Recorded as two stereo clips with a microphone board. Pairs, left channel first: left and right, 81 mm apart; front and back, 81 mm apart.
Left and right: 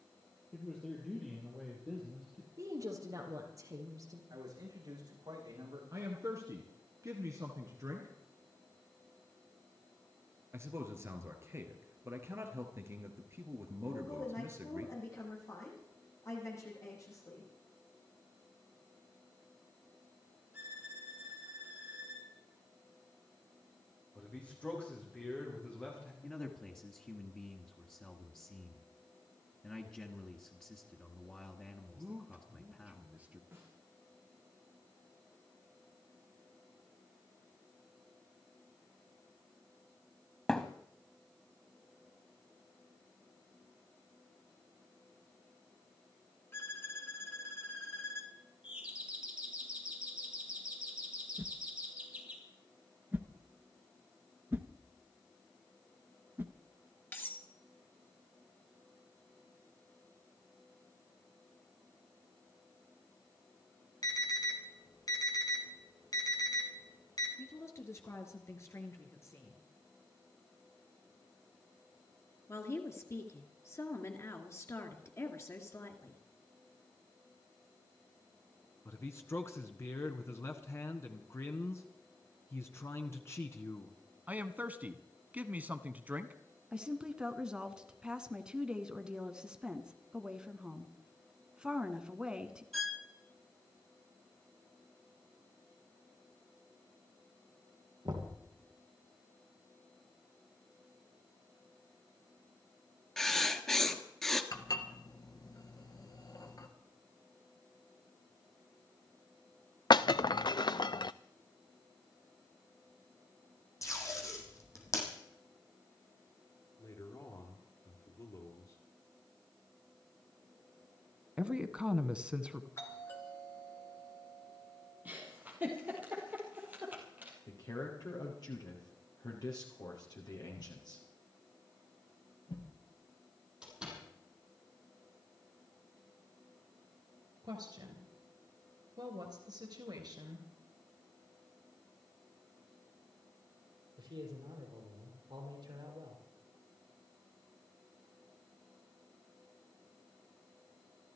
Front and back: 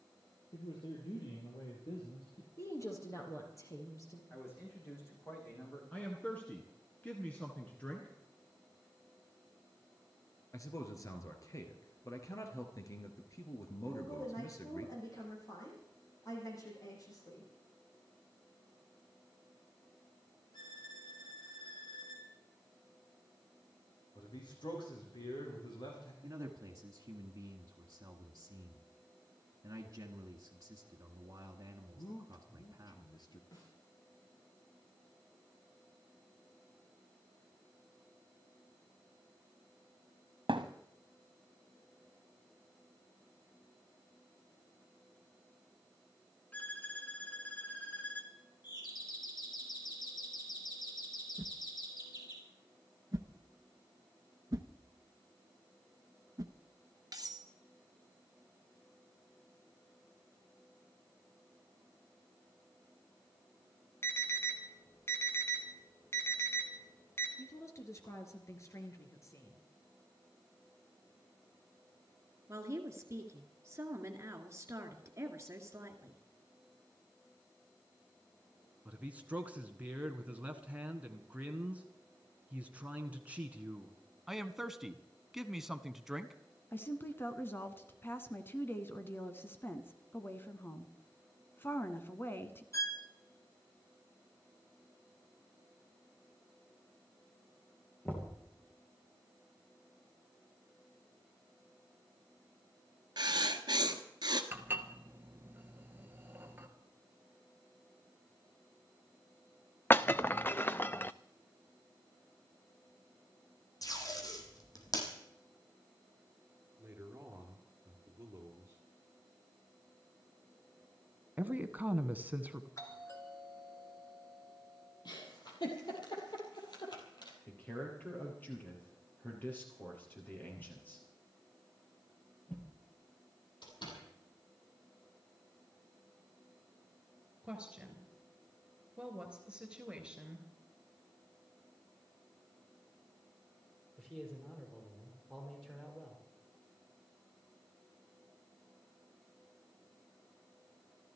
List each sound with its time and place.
0.5 s a man speaking: 10° left, 3 m; by 2.5 s 5° right, 4.5 m
2.6 s a woman speaking: 45° right, 4.5 m
4.3 s a man speaking: 55° right, 8 m
5.9 s a man speaking: 65° right, 2 m
10.5 s a man speaking: 40° right, 2.5 m
13.9 s a woman speaking: 40° left, 8 m
20.5 s a violin: 20° right, 4.5 m
24.1 s a man speaking: 15° left, 6.5 m
26.2 s a man speaking: 165° left, 1.7 m
32.0 s a man speaking: 20° right, 3 m
33.5 s a snare drum: 30° right, 8.5 m
40.5 s a thud: 170° left, 1.7 m
46.5 s a violin: 55° left, 1.6 m
48.6 s a doorbell: 15° right, 5 m
51.4 s a whoosh: 150° right, 1.0 m
57.1 s cutlery clinking: 150° left, 1.4 m
64.0 s an alarm: 55° left, 2.5 m
67.4 s a woman speaking: 45° left, 3 m
72.5 s a woman speaking: 135° left, 2 m
78.8 s a man speaking: 120° left, 1.3 m
84.3 s a man speaking: 100° right, 1.1 m
86.7 s a woman speaking: 20° right, 1.4 m
92.7 s a violin: 5° left, 1.4 m
98.0 s knocking: 65° right, 3.5 m
103.2 s writing: 175° left, 1.3 m
104.5 s dishes clattering: 120° left, 1.6 m
109.9 s breaking glass: 65° left, 0.5 m
113.8 s tape being pulled: 40° left, 3 m
116.8 s a man speaking: 120° left, 3 m
121.4 s a woman speaking: 150° right, 1.0 m
122.8 s a doorbell: 40° left, 3.5 m
125.0 s a giggle: 20° right, 3.5 m
127.5 s a man speaking: 65° left, 4.5 m
130.6 s a whoosh: 75° left, 3 m
133.6 s a door slam: 10° right, 5.5 m
137.4 s a woman speaking: 105° right, 3 m
144.0 s a man speaking: 80° right, 6 m